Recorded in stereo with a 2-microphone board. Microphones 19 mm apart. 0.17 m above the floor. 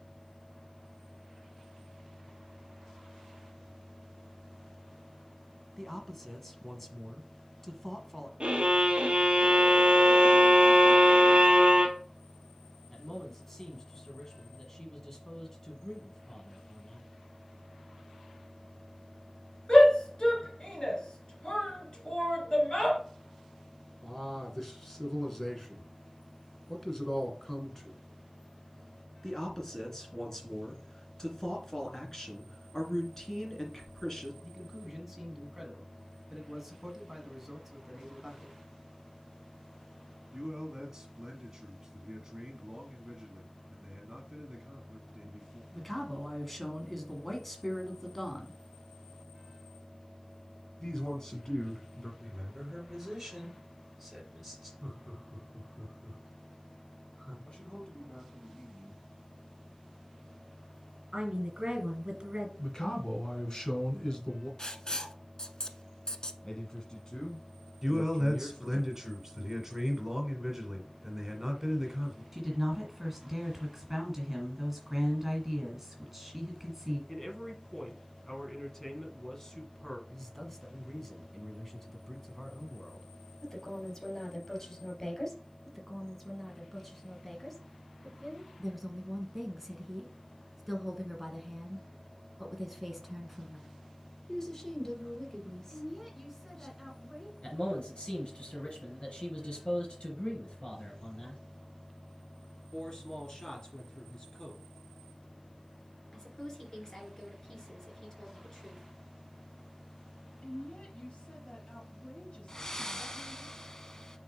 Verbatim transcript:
The opposites, once more, to thoughtful. At moments it seems to Sir Richmond that she was disposed to agree with Father on that. Mister Penis, turn toward the mouth! Ah, this civilization. What does it all come to? The opposites, once more, to thoughtful action are routine and capricious. The conclusion seemed incredible, but it was supported by the results of the naval battle. U L led splendid troops that he had trained long and rigidly, and they had not been in the conflict the day before. The cabo I have shown is the white spirit of the Don. These ones subdued. Don't remember her position, said Missus I should hope to be back in the evening. I mean the gray one with the red. The cabo I have shown is the one. eighteen fifty-two. U L led splendid troops that he had trained long and rigidly, and they had not been in the conflict. She did not at first dare to expound to him those grand ideas which she had conceived. In every point, our entertainment was superb. It is thus that we reason in relation to the fruits of our own world. But the Gormans were neither butchers nor bakers. But the Gormans were neither butchers nor bakers. But really, there was only one thing, said he, still holding her by the hand, but with his face turned from her. He was ashamed of her wickedness. And yet you said that outrageous. At moments it seemed to Sir Richmond that she was disposed to agree with Father upon that. Four small shots went through his coat. I suppose he thinks I would go to pieces if he told me the truth. And yet you said that outrageous.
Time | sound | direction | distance
5.8 | a man speaking | 10° left (ahead or behind) | 1.1 m
8.4 | a violin | 60° right (ahead or behind) | 1.1 m
12.9 | a man speaking | 20° left (ahead or behind) | 1.3 m
19.7 | a shout | 40° left (ahead or behind) | 2.5 m
24.0 | a man speaking | 15° left (ahead or behind) | 2 m
29.2 | a man speaking | 20° left (ahead or behind) | 2.5 m
34.4 | a man speaking | 10° right (ahead or behind) | 1.5 m
40.3 | a man speaking | 25° right (ahead or behind) | 1.3 m
45.7 | a man speaking | 10° left (ahead or behind) | 1.6 m
50.8 | a man speaking | 30° left (ahead or behind) | 1.8 m
52.2 | a man speaking | centre (ahead or behind) | 3.5 m
54.8 | laughter | 5° left (ahead or behind) | 1.8 m
57.5 | a man speaking | 60° left (ahead or behind) | 3.5 m
61.1 | a woman speaking | 50° right (ahead or behind) | 2.5 m
62.6 | a man speaking | 35° left (ahead or behind) | 2 m
64.6 | writing | 40° left (ahead or behind) | 0.6 m
66.4 | a man speaking | 35° left (ahead or behind) | 1.2 m
67.8 | a man speaking | 15° right (ahead or behind) | 1.5 m
72.3 | a woman speaking | 10° right (ahead or behind) | 1.8 m
77.1 | a man speaking | 20° left (ahead or behind) | 1.5 m
80.1 | a man speaking | 15° left (ahead or behind) | 1.4 m
83.4 | a woman speaking | 25° left (ahead or behind) | 3 m
85.7 | a woman speaking | 10° left (ahead or behind) | 1.6 m
88.6 | a woman speaking | 5° right (ahead or behind) | 1.5 m
94.3 | a woman speaking | 30° left (ahead or behind) | 3 m
95.7 | a woman speaking | 5° right (ahead or behind) | 1.5 m
97.4 | a man speaking | 60° left (ahead or behind) | 3.5 m
102.7 | a man speaking | 35° left (ahead or behind) | 2.5 m
106.1 | a woman speaking | 25° left (ahead or behind) | 2.5 m
110.4 | a woman speaking | 70° left (ahead or behind) | 3.5 m
112.5 | breathing | 30° left (ahead or behind) | 0.5 m